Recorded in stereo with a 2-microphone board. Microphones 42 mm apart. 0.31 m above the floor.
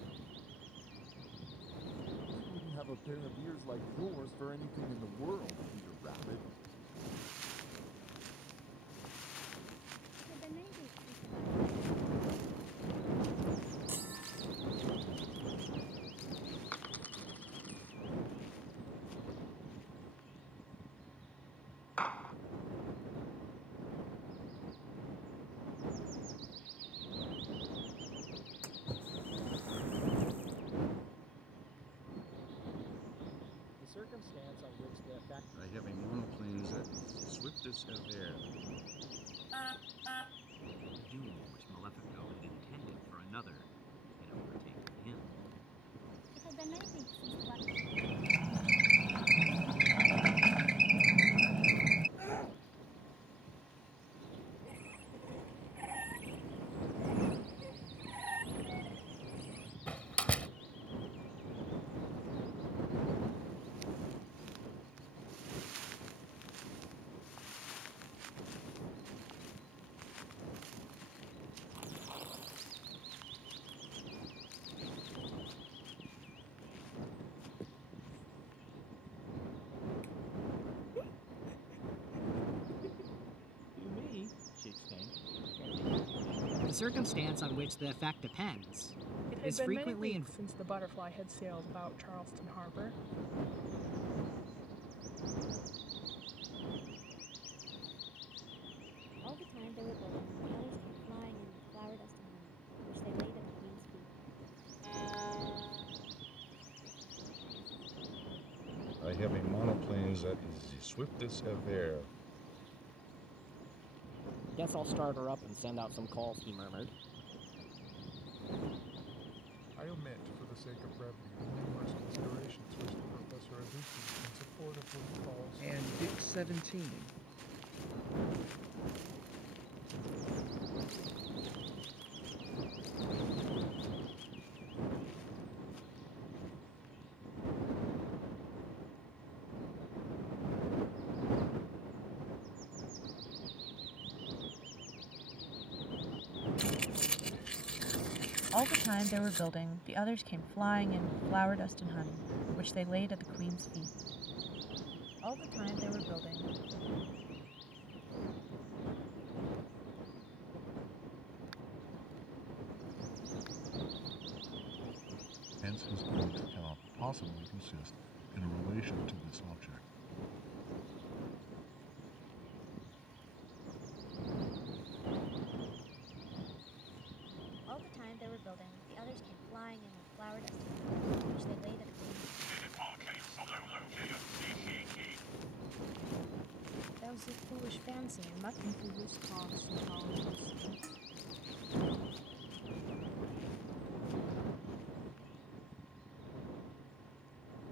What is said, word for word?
Wouldn't have a pair of ears like yours for anything in the world, Peter Rabbit. Circumstance on which the effect by having monoplanes at the swiftest of air. The doom which Malefico had intended for another had overtaken him. It had been anything since The circumstance on which the effect depends it is frequently in since the Butterfly had sailed about Charleston Harbor. All the time they were building, the colors came flying in the flower dust and honey, which they laid at the queen's feet. I have a monoplane that is the swiftest of air. Guess I'll start her up and send out some calls, he murmured. I omit, for the sake of brevity, the numerous considerations which the Professor adduces in support of what he calls... And Dick seventeen. All the time they were building, the others came flying in with flower dust and honey, which they laid at the queen's feet. All the time they were building. Hence his point cannot possibly consist in a relation to this object. They were building, the others came flying in with flower dust and honey, which they laid at the queen's feet. That was a foolish fancy, and much foolish talks and politics.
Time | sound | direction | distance
2.3 | a man speaking | 75° left (ahead or behind) | ?
10.2 | a woman speaking | 50° left (ahead or behind) | ?
13.9 | a chime | 60° right (ahead or behind) | ?
16.7 | a dropped coin | 45° left (ahead or behind) | ?
22.0 | a gunshot | 35° left (ahead or behind) | ?
28.6 | a splash | 60° right (ahead or behind) | ?
33.8 | a man speaking | 30° right (ahead or behind) | ?
35.5 | a man speaking | 15° left (ahead or behind) | ?
39.5 | a car horn | 50° left (ahead or behind) | ?
41.0 | a man speaking | 30° left (ahead or behind) | ?
46.4 | a woman speaking | 10° left (ahead or behind) | ?
47.7 | a squeak | 20° right (ahead or behind) | ?
52.2 | a shout | 70° left (ahead or behind) | ?
54.6 | a squeak | 60° right (ahead or behind) | ?
59.9 | a door slam | 35° left (ahead or behind) | ?
71.7 | tearing paper | 55° right (ahead or behind) | ?
77.6 | a finger snap | 80° left | ?
81.0 | a giggle | 70° left (ahead or behind) | ?
83.8 | a man speaking | 35° left (ahead or behind) | ?
86.7 | a man speaking | 15° right (ahead or behind) | ?
89.3 | a woman speaking | 25° right (ahead or behind) | ?
99.2 | a woman speaking | 65° right (ahead or behind) | ?
104.8 | a violin | 40° left (ahead or behind) | ?
109.0 | a man speaking | 20° left (ahead or behind) | ?
114.6 | a man speaking | 35° right (ahead or behind) | ?
119.8 | a man speaking | 15° left (ahead or behind) | ?
125.6 | a man speaking | 35° right (ahead or behind) | ?
146.6 | keys jangling | 20° left (ahead or behind) | ?
148.5 | a woman speaking | 35° left (ahead or behind) | ?
155.2 | a woman speaking | 45° right (ahead or behind) | ?
165.6 | a man speaking | 30° right (ahead or behind) | ?
177.7 | a woman speaking | 20° left (ahead or behind) | ?
182.4 | whispering | 25° right (ahead or behind) | ?
186.9 | a woman speaking | 5° left (ahead or behind) | ?
188.6 | a woman speaking | 45° right (ahead or behind) | ?
190.8 | dishes clattering | centre (ahead or behind) | ?